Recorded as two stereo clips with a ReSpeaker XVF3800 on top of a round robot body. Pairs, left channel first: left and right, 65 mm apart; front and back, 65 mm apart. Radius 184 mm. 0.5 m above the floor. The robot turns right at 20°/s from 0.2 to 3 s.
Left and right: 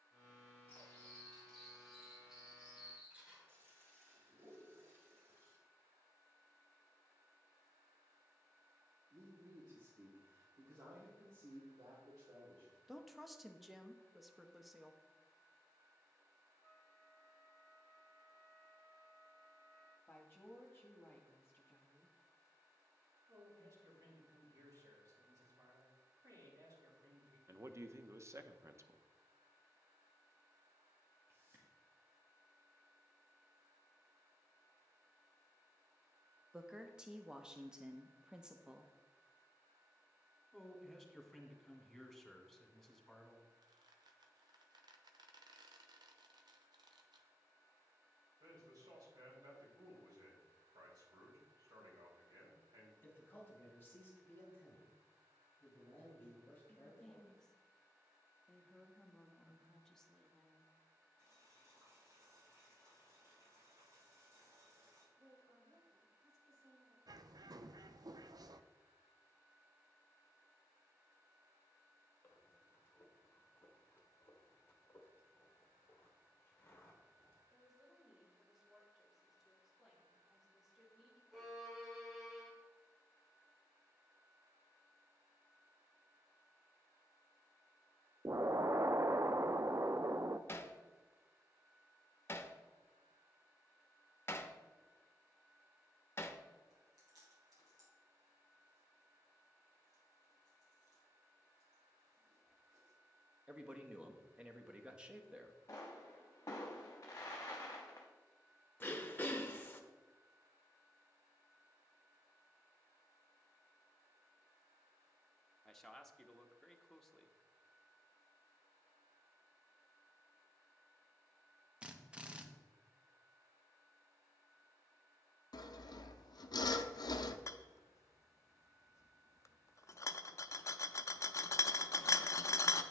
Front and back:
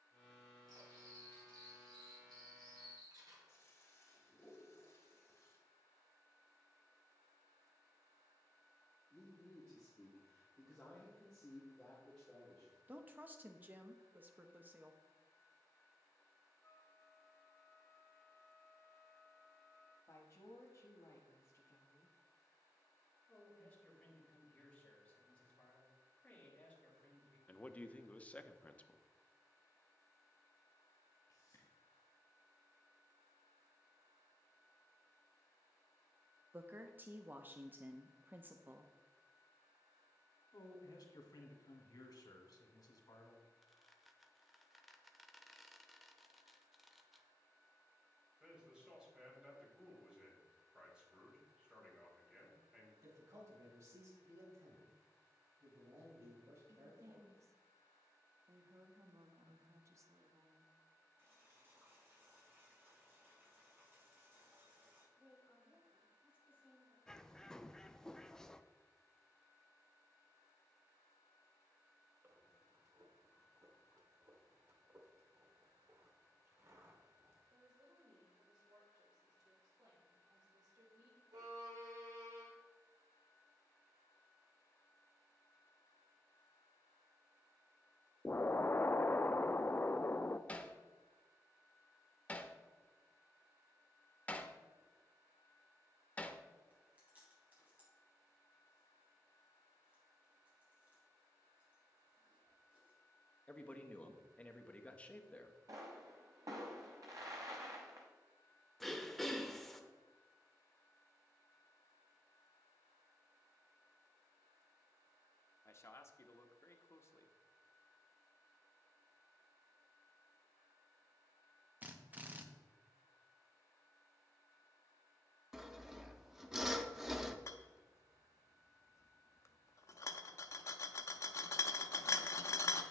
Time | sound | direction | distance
0.7 | cutlery clinking | 155° left | 3 m
3.5 | a toilet flushing | 45° right | 3.5 m
9.1 | a man speaking | 75° right | 2.5 m
12.9 | a woman speaking | straight behind | 1.1 m
16.6 | a flute | 55° right | 3 m
20.1 | a woman speaking | 25° left | 1.3 m
23.3 | a man speaking | 70° right | 4 m
27.5 | a man speaking | 60° right | 0.9 m
31.3 | a whoosh | 35° right | 2 m
36.5 | a woman speaking | 160° right | 0.9 m
40.5 | a man speaking | straight ahead | 2.5 m
43.6 | a squeak | 90° right | 0.7 m
48.4 | a man speaking | 105° right | 4 m
53.0 | a man speaking | 155° left | 4 m
56.7 | a woman speaking | 170° left | 1.4 m
61.2 | boiling | 125° right | 4.5 m
65.2 | a woman speaking | 115° right | 4.5 m
67.1 | a bird | 80° right | 0.6 m
72.2 | breathing | 145° left | 1.6 m
77.5 | a woman speaking | 175° right | 3.5 m
81.3 | a violin | 175° right | 2.5 m
88.2 | an explosion | 55° right | 0.5 m
90.5 | hammering | 60° left | 1.0 m
96.7 | chewing | 110° right | 3.5 m
103.5 | a man speaking | 40° right | 1.2 m
105.7 | a pop | 140° left | 0.7 m
108.8 | throat clearing | 90° left | 1.3 m
115.7 | a man speaking | 10° left | 1.2 m
121.8 | a drill | 145° right | 1.1 m
125.5 | sawing | 95° left | 0.6 m
127.5 | a rattle | 45° left | 0.5 m